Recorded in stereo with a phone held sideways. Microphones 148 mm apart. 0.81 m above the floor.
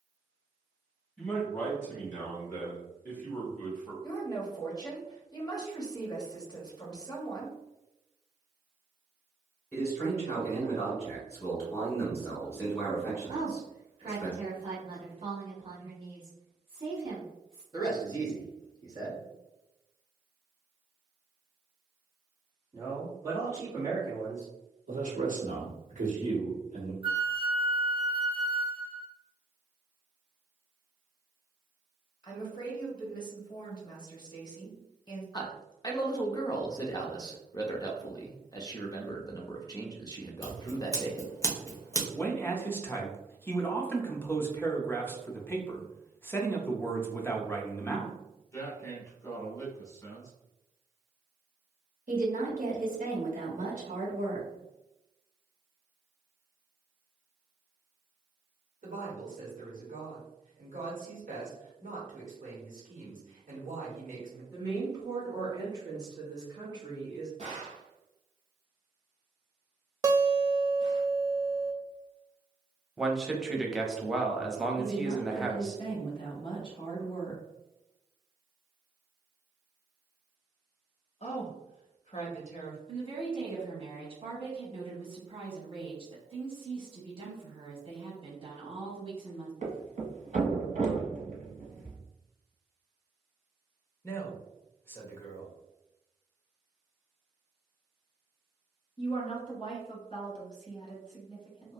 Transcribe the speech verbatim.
You might write to me now and then, if you were good for... You have no fortune. You must receive assistance from someone. It is strange how inanimate objects will twine themselves into our affections. Oh, cried the terrified mother, falling upon her knees. Save him. The rest is easy, he said. No, but all cheap American ones. Let us rest now, because you and... I'm afraid you've been misinformed, Master Stacy. In... I, I'm a little girl, said Alice, rather doubtfully, as she remembered the number of changes she had gone through that day. When at his type, he would often compose paragraphs for the paper, setting up the words without writing them out. Jack ain't got a lick of sense. He did not get his fame without much hard work. The Bible says there is a God, and God sees best not to explain his schemes and why he makes them. The main port or entrance to this country is... One should treat a guest well as long as he is in the house. Without much hard work. Oh, cried the Terror. From the very day of her marriage, Barbaik had noted with surprise and rage that things ceased to be done for her as they had been done all the weeks and months. No, said the girl. You are not the wife of Baldos, he added significantly.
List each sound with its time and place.
1.2 s a man speaking: 15° left (ahead or behind), 1.9 m; by 3.9 s 5° left (ahead or behind), 0.8 m
4.0 s a woman speaking: 25° left (ahead or behind), 0.8 m
9.7 s a man speaking: 25° left (ahead or behind), 1.7 m
13.3 s a woman speaking: 35° right (ahead or behind), 1.1 m
17.7 s a man speaking: 25° right (ahead or behind), 1.1 m
22.7 s a man speaking: 20° right (ahead or behind), 1.8 m
24.9 s a man speaking: 55° right (ahead or behind), 1.4 m
27.0 s a flute: 35° right (ahead or behind), 0.5 m
32.2 s a woman speaking: 30° left (ahead or behind), 1.1 m
35.3 s a man speaking: 25° left (ahead or behind), 0.6 m
40.4 s scissors: 20° left (ahead or behind), 1.1 m
42.1 s a man speaking: 15° left (ahead or behind), 0.6 m
48.5 s a man speaking: 20° left (ahead or behind), 1.1 m
52.1 s a woman speaking: 70° right (ahead or behind), 1.3 m
58.8 s a woman speaking: 65° right (ahead or behind), 1.5 m
64.5 s a woman speaking: 25° right (ahead or behind), 1.3 m
67.4 s a gunshot: 55° right (ahead or behind), 1.2 m
70.0 s a guitar: 25° right (ahead or behind), 0.6 m
73.0 s a man speaking: 5° right (ahead or behind), 0.6 m
74.8 s a woman speaking: 35° left (ahead or behind), 1.0 m
81.2 s a woman speaking: 45° left (ahead or behind), 0.5 m
82.9 s a woman speaking: 40° right (ahead or behind), 1.1 m
89.6 s a thud: 65° right (ahead or behind), 1.2 m
94.0 s a man speaking: 15° left (ahead or behind), 1.1 m
99.0 s a woman speaking: 35° left (ahead or behind), 1.2 m